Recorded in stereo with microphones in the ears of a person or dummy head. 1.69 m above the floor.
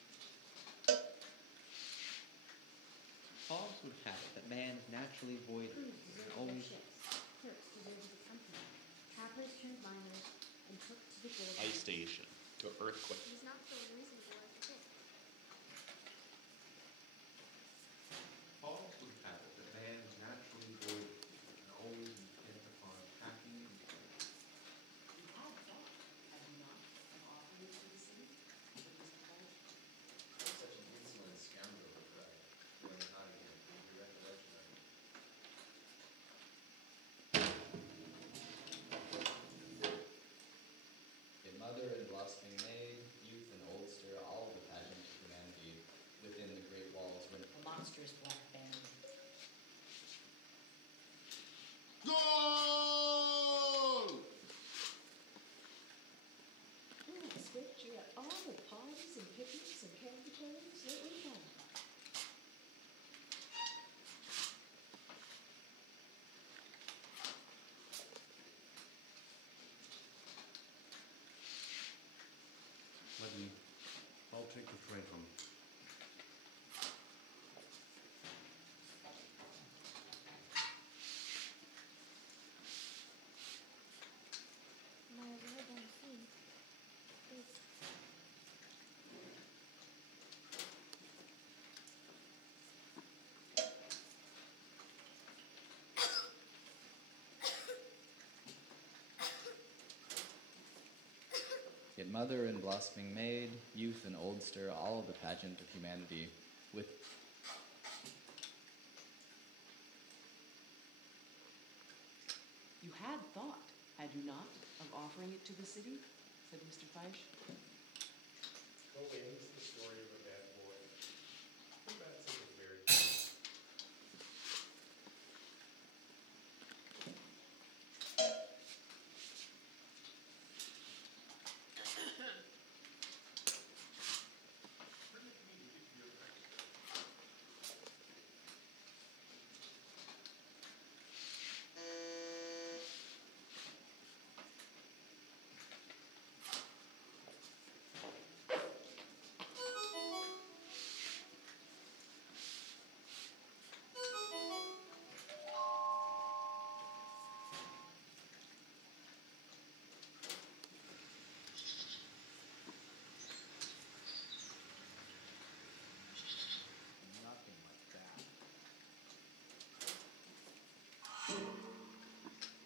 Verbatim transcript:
Falls would have it that man is naturally void and always. Clerks deserted the company. Trappers turned miners and took to the gold. Ice station. To earthquake. He's not so reasonable as you think. Falls would have it that man is naturally void and always intent upon tracking and killing. You have thought, have you not, of offering it to the city? Such an insolent scoundrel to cry. When not again, your recollection of it. A mother and blossoming maid, youth and oldster, all of the pageant of humanity within the great walls were a monstrous black band. Goal! I expect you at all the parties and picnics and candy canes that we have. Let me, I'll take the train from you. My word on him is Yet mother and blossoming maid, youth and oldster, all of the pageant of humanity, with You had thought, had you not, of offering it to the city? Said Mister Fyshe. The wings, the story of a bad boy. Too bad something very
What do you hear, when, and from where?
0.9 s a cowbell: 80° right, 0.6 m
3.5 s a man speaking: 45° left (ahead or behind), 0.6 m
5.7 s a woman speaking: 45° left (ahead or behind), 0.8 m
11.6 s a man speaking: 45° right (ahead or behind), 0.9 m
13.2 s a woman speaking: 65° left (ahead or behind), 0.9 m
18.6 s a man speaking: 40° left (ahead or behind), 3 m
25.1 s a woman speaking: 55° left (ahead or behind), 3.5 m
30.5 s a man speaking: 75° left (ahead or behind), 4.5 m
37.3 s a sliding door: 45° right (ahead or behind), 0.9 m
41.4 s a man speaking: 30° left (ahead or behind), 4 m
47.5 s a man speaking: 30° left (ahead or behind), 2.5 m
49.0 s a cowbell: 30° left (ahead or behind), 1.4 m
52.0 s a shout: 70° left (ahead or behind), 0.8 m
57.1 s a woman speaking: 5° left (ahead or behind), 2 m
63.5 s a violin: 50° left (ahead or behind), 3 m
73.2 s a man speaking: 55° left (ahead or behind), 1.3 m
75.4 s a finger snap: 70° left (ahead or behind), 3 m
79.0 s a squeak: 55° left (ahead or behind), 5.5 m
85.1 s a woman speaking: centre (ahead or behind), 0.7 m
87.5 s a finger snap: 20° left (ahead or behind), 1.5 m
89.0 s a drawer: 45° left (ahead or behind), 2.5 m
93.6 s a cowbell: 35° right (ahead or behind), 1.0 m
96.0 s a cough: 60° left (ahead or behind), 1.0 m
102.0 s a man speaking: 10° right (ahead or behind), 0.6 m
107.0 s chopping: 70° left (ahead or behind), 6.5 m
112.8 s a woman speaking: centre (ahead or behind), 1.2 m
118.9 s a man speaking: 40° left (ahead or behind), 6 m
122.9 s breaking glass: 15° right (ahead or behind), 2.5 m
128.2 s a cowbell: 35° left (ahead or behind), 2.5 m
131.8 s throat clearing: 30° right (ahead or behind), 0.9 m
133.5 s breaking glass: 40° right (ahead or behind), 1.5 m
135.1 s a man speaking: 75° left (ahead or behind), 4.5 m
141.8 s a buzzer: 60° left (ahead or behind), 1.9 m
148.0 s a zipper: centre (ahead or behind), 1.3 m
149.6 s a ringtone: centre (ahead or behind), 3 m
155.3 s a chime: 55° left (ahead or behind), 3.5 m
160.8 s a bird: 45° left (ahead or behind), 6 m
167.0 s a man speaking: 60° left (ahead or behind), 0.7 m
171.0 s dishes clattering: 25° right (ahead or behind), 1.7 m